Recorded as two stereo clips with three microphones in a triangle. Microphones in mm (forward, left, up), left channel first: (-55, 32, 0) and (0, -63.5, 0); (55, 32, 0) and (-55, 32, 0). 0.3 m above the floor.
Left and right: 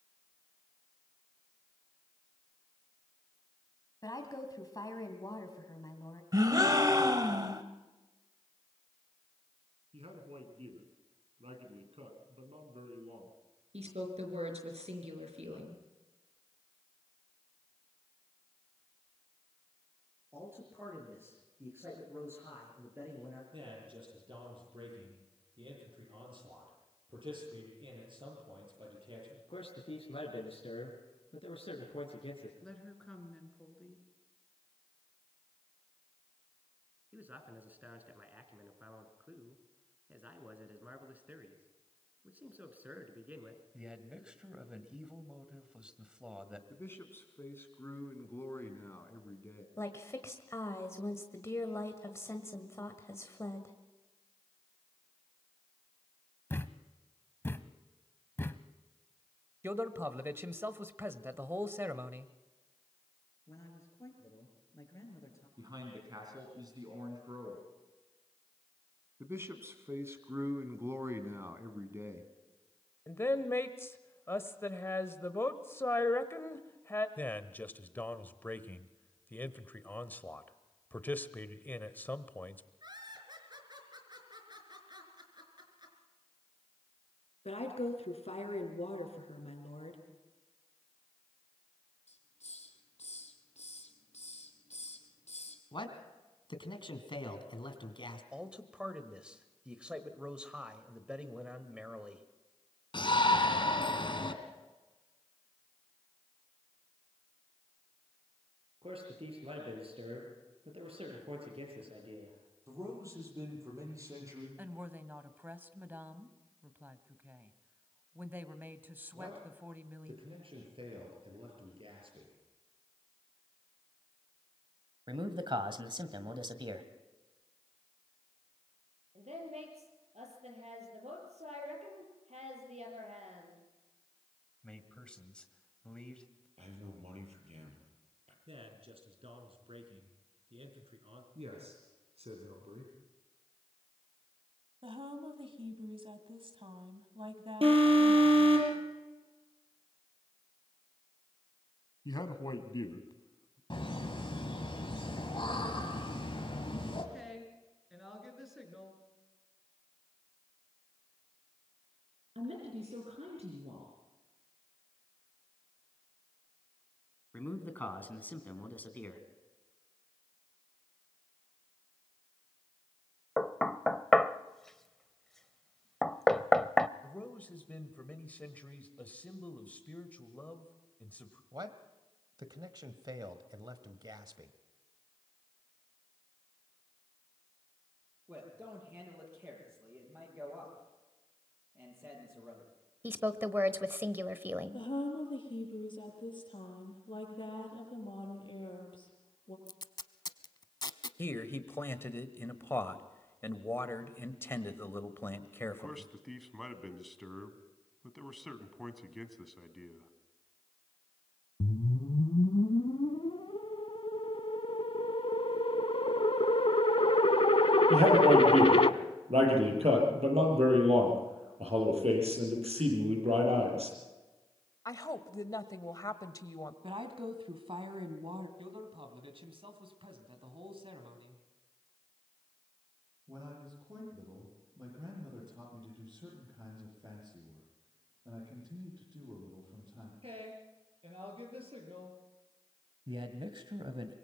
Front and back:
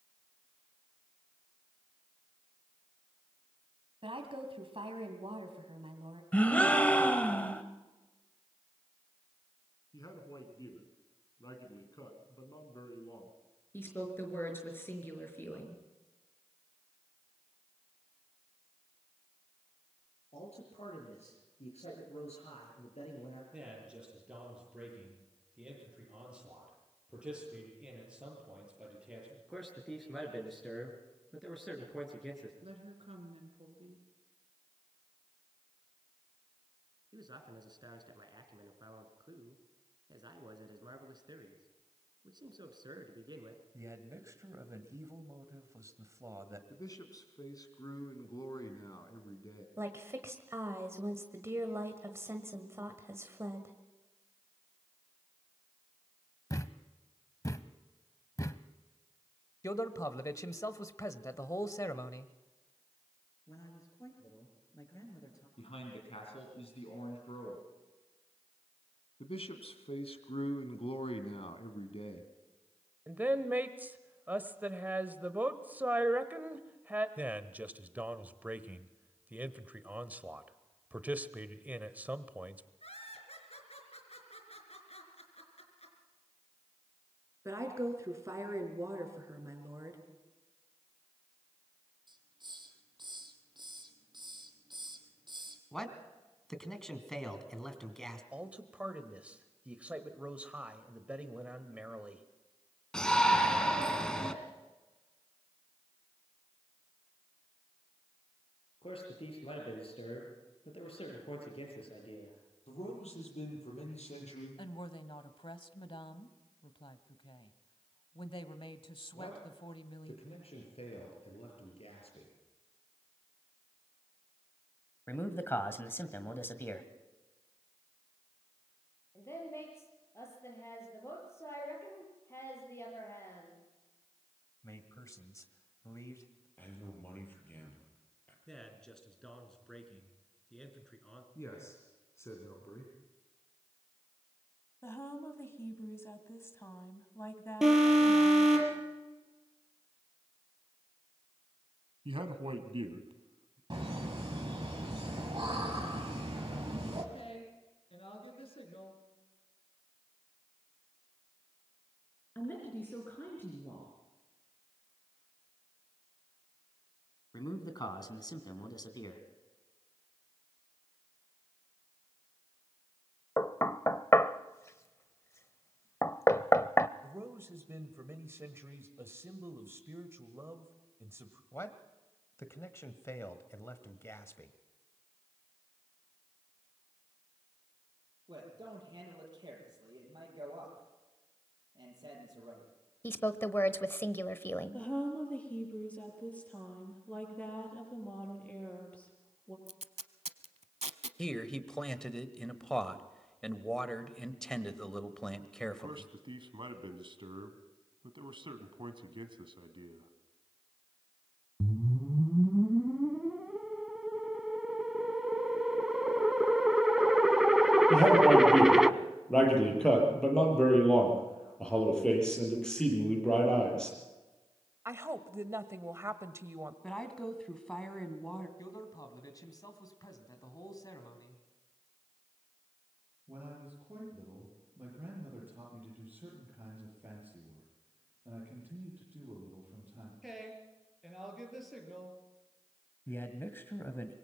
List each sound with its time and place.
4.0 s a woman speaking: 170° left, 2.5 m
6.3 s a gasp: 65° right, 1.4 m
9.9 s a man speaking: 50° right, 3.5 m
13.7 s a woman speaking: 70° right, 5 m
20.3 s a man speaking: 10° left, 5.5 m
23.5 s a man speaking: 100° right, 8.5 m
29.5 s a man speaking: 90° left, 4 m
32.6 s a woman speaking: 155° right, 4.5 m
37.1 s a man speaking: 135° right, 3 m
43.7 s a man speaking: 140° right, 1.9 m
46.7 s a man speaking: 55° left, 3 m
49.8 s a woman speaking: 150° left, 1.6 m
56.5 s a thud: 55° left, 0.8 m
59.6 s a man speaking: 15° right, 1.0 m
63.5 s a man speaking: 60° left, 6.5 m
65.6 s a man speaking: 10° right, 3.5 m
69.2 s a man speaking: 5° left, 2 m
73.1 s a woman speaking: 135° left, 1.0 m
77.2 s a man speaking: 145° left, 1.0 m
82.8 s laughter: 15° right, 4.5 m
87.5 s a woman speaking: 115° left, 4 m
92.1 s a hiss: 130° left, 2 m
95.7 s a man speaking: 85° left, 2.5 m
98.3 s a man speaking: 125° right, 1.3 m
102.9 s a shout: 85° left, 2.5 m
108.8 s a man speaking: 30° right, 5 m
112.7 s a man speaking: straight ahead, 8 m
114.6 s a woman speaking: 5° left, 1.3 m
119.1 s a man speaking: 25° right, 5.5 m
125.1 s a man speaking: 60° right, 1.8 m
129.2 s a woman speaking: 65° right, 7 m
134.6 s a man speaking: 45° left, 1.9 m
136.6 s a man speaking: 75° right, 6 m
138.5 s a man speaking: 85° right, 3.5 m
141.3 s a man speaking: 65° right, 3 m
144.8 s a woman speaking: 60° right, 2.5 m
147.6 s an alarm: 95° right, 6 m
152.1 s a man speaking: 165° left, 1.7 m
153.7 s laughter: 150° left, 2.5 m
157.1 s a woman speaking: 25° left, 4.5 m
162.3 s a woman speaking: 70° right, 4 m
167.3 s a man speaking: 50° left, 2.5 m
173.4 s knocking: 40° left, 0.6 m
177.0 s a man speaking: 175° left, 1.5 m
181.5 s a man speaking: 50° right, 1.2 m
188.3 s a man speaking: 130° right, 8 m
193.0 s a woman speaking: 30° right, 1.0 m
194.7 s a woman speaking: 75° left, 7 m
199.7 s tape being pulled: 170° left, 0.7 m
201.2 s a man speaking: 80° left, 1.2 m
205.8 s a man speaking: 150° right, 1.9 m
211.6 s a whoosh: 95° left, 0.7 m
217.9 s a man speaking: 85° right, 8 m
224.8 s a woman speaking: 135° left, 1.2 m
226.8 s a woman speaking: 80° right, 1.9 m
228.6 s a man speaking: 50° right, 2.5 m
233.3 s a man speaking: 105° right, 7.5 m
240.2 s a woman speaking: 90° right, 6.5 m
243.1 s a man speaking: 65° right, 1.3 m